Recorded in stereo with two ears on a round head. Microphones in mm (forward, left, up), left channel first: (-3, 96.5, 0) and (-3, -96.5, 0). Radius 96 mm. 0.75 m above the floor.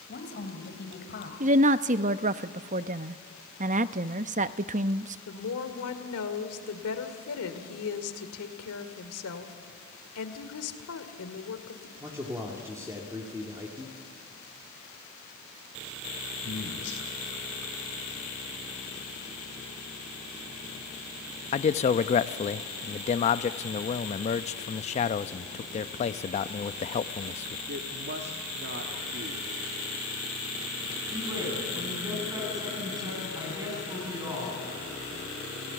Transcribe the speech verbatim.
He did not see Lord Rufford before dinner, and at dinner sat between... The more one knows, the better fitted he is to take care of himself and do his part in the work of... Much obliged, he said briefly to Ike. I did so regretfully, and the dim objects in the room emerged from the shadows and took their place about me with the helpfulness. It must not be.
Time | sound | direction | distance
0.1 | a woman speaking | 50° left (ahead or behind) | 3.5 m
1.4 | a woman speaking | 35° right (ahead or behind) | 0.5 m
5.3 | a woman speaking | 80° left | 2 m
12.0 | a man speaking | 15° right (ahead or behind) | 2.5 m
16.4 | a man speaking | 60° left (ahead or behind) | 3.5 m
21.5 | a man speaking | 30° left (ahead or behind) | 0.5 m
27.7 | a woman speaking | 55° right (ahead or behind) | 1.6 m
31.1 | a man speaking | 15° right (ahead or behind) | 7 m